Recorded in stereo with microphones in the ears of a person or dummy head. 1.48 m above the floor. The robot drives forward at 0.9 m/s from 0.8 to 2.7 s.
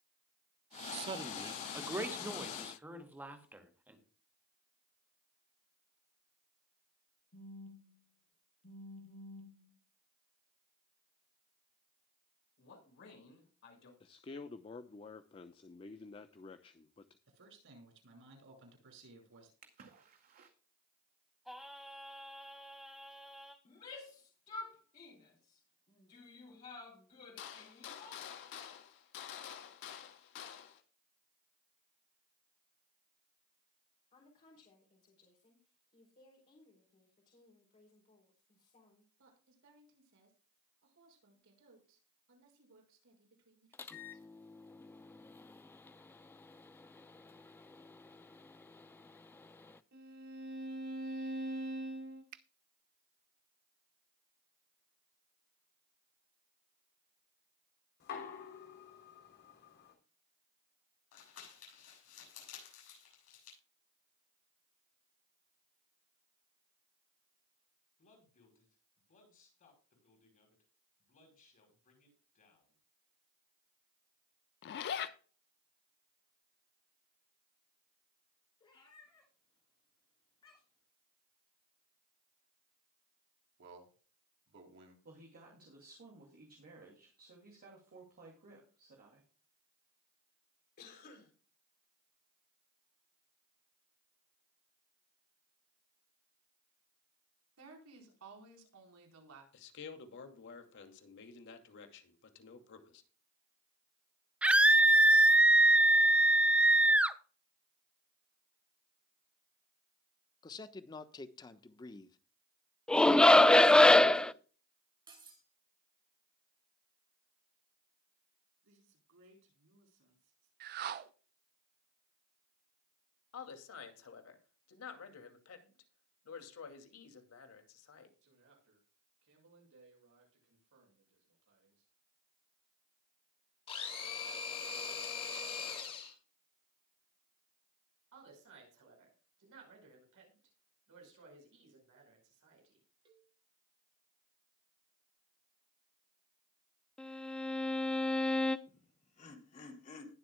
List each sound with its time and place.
0.9 s a man speaking: 30° right (ahead or behind), 0.6 m; by 4.0 s 10° right (ahead or behind), 2 m
7.3 s a phone buzzing: 35° left (ahead or behind), 3 m
12.6 s a man speaking: 60° left (ahead or behind), 6 m
14.0 s a man speaking: 30° left (ahead or behind), 0.8 m
17.3 s a man speaking: 70° right (ahead or behind), 8.5 m
19.6 s a splash: 45° right (ahead or behind), 1.9 m
21.4 s singing: centre (ahead or behind), 1.8 m
23.6 s a shout: 40° left (ahead or behind), 3 m
27.4 s a gunshot: 70° left (ahead or behind), 1.7 m
34.1 s a woman speaking: 45° left (ahead or behind), 3.5 m
39.2 s a woman speaking: 70° right (ahead or behind), 6 m
43.7 s a microwave: 15° left (ahead or behind), 0.6 m
49.9 s a violin: 55° right (ahead or behind), 6.5 m
52.3 s a finger snap: 50° right (ahead or behind), 0.6 m
58.0 s knocking: 60° left (ahead or behind), 3 m
61.1 s crumpling: 80° left, 7.5 m
68.0 s a man speaking: 45° left (ahead or behind), 5.5 m
74.6 s a zipper: 60° left (ahead or behind), 0.9 m
78.6 s a cat meowing: 20° left (ahead or behind), 1.9 m
83.6 s a man speaking: 65° right (ahead or behind), 3 m
85.0 s a woman speaking: 45° right (ahead or behind), 2.5 m
90.8 s a cough: 55° left (ahead or behind), 5 m
97.6 s a woman speaking: 85° right, 4 m
99.5 s a man speaking: 70° left (ahead or behind), 2.5 m
104.4 s a scream: 5° right (ahead or behind), 0.9 m
110.4 s a man speaking: 25° left (ahead or behind), 1.0 m
112.9 s a shout: 5° left (ahead or behind), 0.6 m
115.1 s cutlery clinking: 20° right (ahead or behind), 2 m
118.6 s a man speaking: 65° right (ahead or behind), 10 m
120.6 s a whoosh: 45° right (ahead or behind), 0.6 m
123.3 s a woman speaking: 85° left, 2.5 m
128.2 s a man speaking: 65° right (ahead or behind), 7 m
133.7 s a blender: 30° left (ahead or behind), 2.5 m
138.1 s a woman speaking: 70° right (ahead or behind), 5 m
143.1 s a cowbell: 25° right (ahead or behind), 1.4 m
147.0 s a violin: 5° left (ahead or behind), 0.5 m
148.7 s laughter: 45° left (ahead or behind), 3 m